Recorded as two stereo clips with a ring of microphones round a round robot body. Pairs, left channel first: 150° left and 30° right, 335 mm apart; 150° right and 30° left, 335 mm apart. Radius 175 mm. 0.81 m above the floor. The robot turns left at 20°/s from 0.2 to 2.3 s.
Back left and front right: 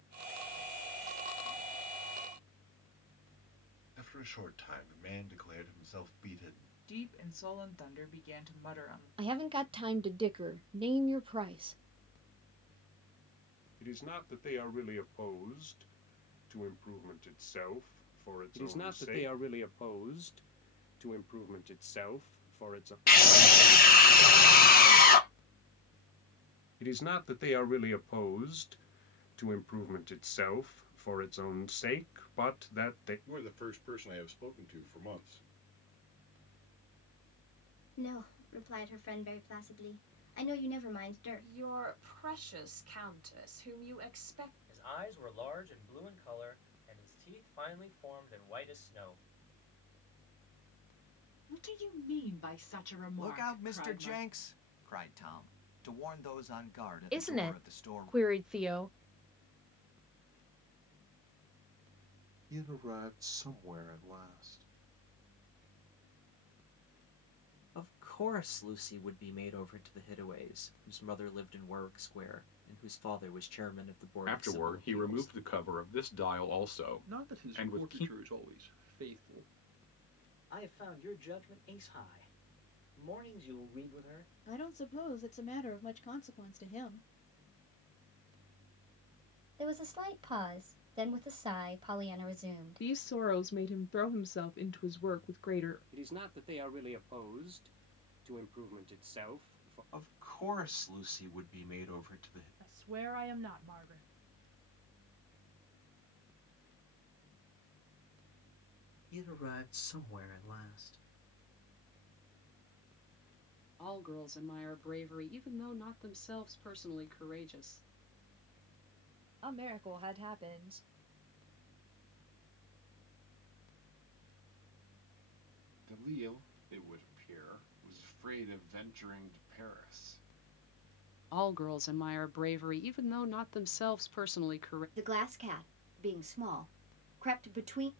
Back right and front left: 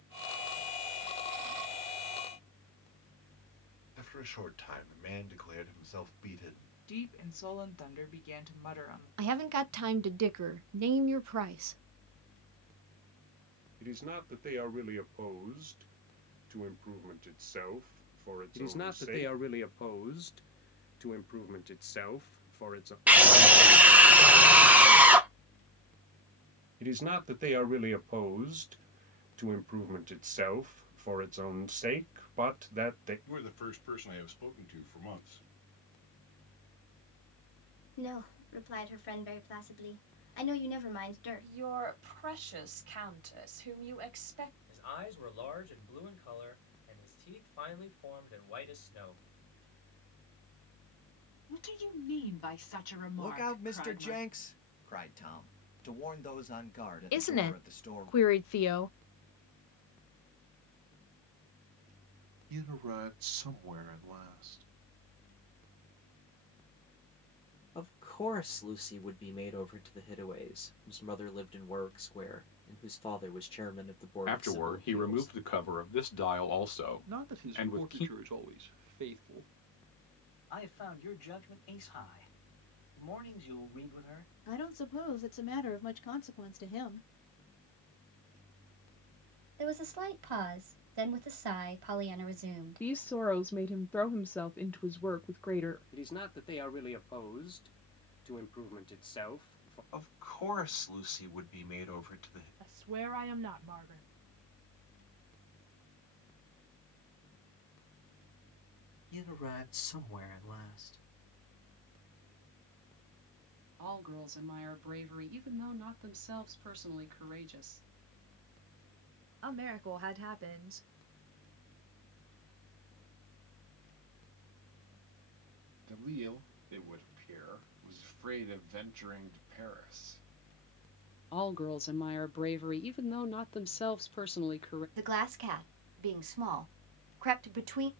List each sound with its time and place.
4.0 s a man speaking: 160° right, 2.0 m
6.9 s a woman speaking: 165° right, 1.4 m
9.2 s a woman speaking: 40° left, 0.6 m
13.8 s a man speaking: 90° left, 0.9 m
18.6 s a man speaking: 165° right, 0.6 m
23.1 s a scream: 110° left, 1.1 m
26.8 s a man speaking: 95° left, 0.9 m
33.3 s a man speaking: 150° right, 3 m
38.0 s a woman speaking: 165° right, 2.5 m
41.4 s a woman speaking: 15° left, 1.7 m
44.7 s a man speaking: 140° right, 3 m
51.5 s a woman speaking: 165° right, 2.5 m
53.2 s a man speaking: 145° left, 1.0 m
57.1 s a woman speaking: 120° right, 0.6 m
62.5 s a man speaking: 50° left, 1.0 m
67.8 s a man speaking: 140° left, 0.8 m
74.3 s a man speaking: 170° right, 1.1 m
77.1 s a man speaking: 10° left, 0.8 m
80.5 s a man speaking: 155° right, 3 m
84.5 s a woman speaking: 145° right, 1.1 m
89.6 s a woman speaking: 45° left, 1.7 m
92.8 s a woman speaking: 130° left, 0.6 m
95.9 s a man speaking: 90° right, 1.0 m
99.9 s a man speaking: 135° right, 2.5 m
102.6 s a woman speaking: 10° left, 0.7 m
109.1 s a man speaking: 165° right, 2 m
113.8 s a woman speaking: 60° left, 1.4 m
119.4 s a woman speaking: 35° left, 0.7 m
125.9 s a man speaking: straight ahead, 0.9 m
131.3 s a woman speaking: 140° left, 0.5 m
135.0 s a woman speaking: 40° left, 1.0 m